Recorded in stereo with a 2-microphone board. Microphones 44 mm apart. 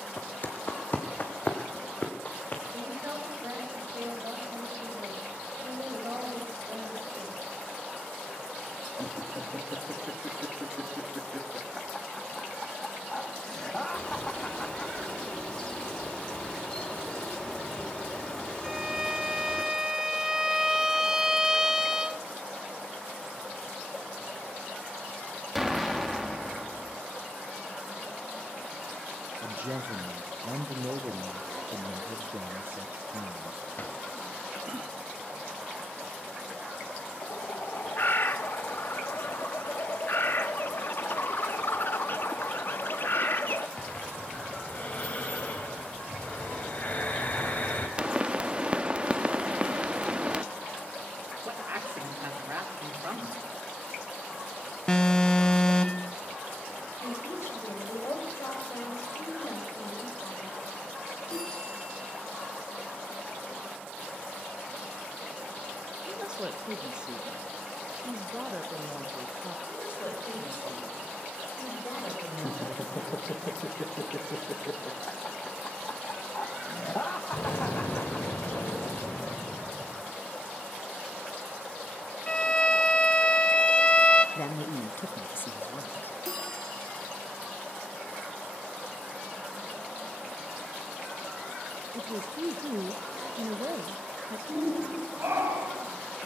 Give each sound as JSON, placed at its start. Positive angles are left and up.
{"t": 0.2, "sound": "footsteps", "side_deg": 45, "distance_m": 2.5}
{"t": 2.7, "sound": "a woman speaking", "side_deg": -60, "distance_m": 6.5}
{"t": 9.0, "sound": "laughter", "side_deg": 15, "distance_m": 1.9}
{"t": 13.9, "sound": "a bird", "side_deg": 25, "distance_m": 3.5}
{"t": 18.6, "sound": "a violin", "side_deg": -15, "distance_m": 0.6}
{"t": 25.6, "sound": "an explosion", "side_deg": -5, "distance_m": 2.0}
{"t": 29.4, "sound": "a man speaking", "side_deg": -50, "distance_m": 1.0}
{"t": 33.8, "sound": "a drawer", "side_deg": 50, "distance_m": 3.0}
{"t": 37.2, "sound": "a bird", "side_deg": 50, "distance_m": 0.8}
{"t": 43.8, "sound": "breathing", "side_deg": 40, "distance_m": 3.0}
{"t": 48.0, "sound": "a pop", "side_deg": -25, "distance_m": 0.6}
{"t": 51.5, "sound": "a man speaking", "side_deg": -50, "distance_m": 3.5}
{"t": 54.9, "sound": "an alarm", "side_deg": 20, "distance_m": 0.5}
{"t": 57.0, "sound": "a woman speaking", "side_deg": 85, "distance_m": 5.0}
{"t": 61.3, "sound": "a bell", "side_deg": 20, "distance_m": 8.5}
{"t": 66.0, "sound": "a woman speaking", "side_deg": -20, "distance_m": 1.3}
{"t": 69.7, "sound": "a woman speaking", "side_deg": 55, "distance_m": 4.5}
{"t": 72.3, "sound": "laughter", "side_deg": 40, "distance_m": 1.5}
{"t": 77.3, "sound": "an explosion", "side_deg": 65, "distance_m": 4.5}
{"t": 82.3, "sound": "a violin", "side_deg": 25, "distance_m": 0.6}
{"t": 84.3, "sound": "a man speaking", "side_deg": 50, "distance_m": 0.6}
{"t": 86.2, "sound": "a bell", "side_deg": 5, "distance_m": 3.5}
{"t": 91.9, "sound": "a woman speaking", "side_deg": -80, "distance_m": 0.6}
{"t": 94.5, "sound": "a shout", "side_deg": -80, "distance_m": 6.5}